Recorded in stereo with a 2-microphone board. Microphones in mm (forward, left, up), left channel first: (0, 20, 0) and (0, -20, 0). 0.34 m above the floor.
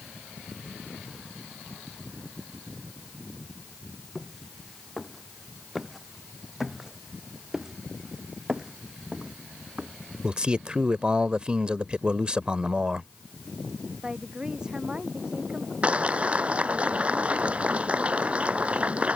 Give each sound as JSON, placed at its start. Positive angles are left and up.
{"t": 4.2, "sound": "footsteps", "side_deg": 5}
{"t": 10.2, "sound": "a man speaking", "side_deg": -25}
{"t": 14.0, "sound": "a woman speaking", "side_deg": -20}
{"t": 15.8, "sound": "a clap", "side_deg": -30}